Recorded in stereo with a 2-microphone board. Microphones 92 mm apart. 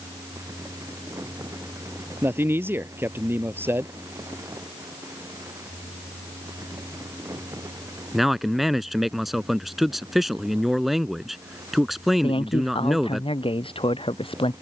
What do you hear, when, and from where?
2.2 s a man speaking: 25° right (ahead or behind)
8.1 s a man speaking: centre (ahead or behind)
12.2 s a man speaking: 80° left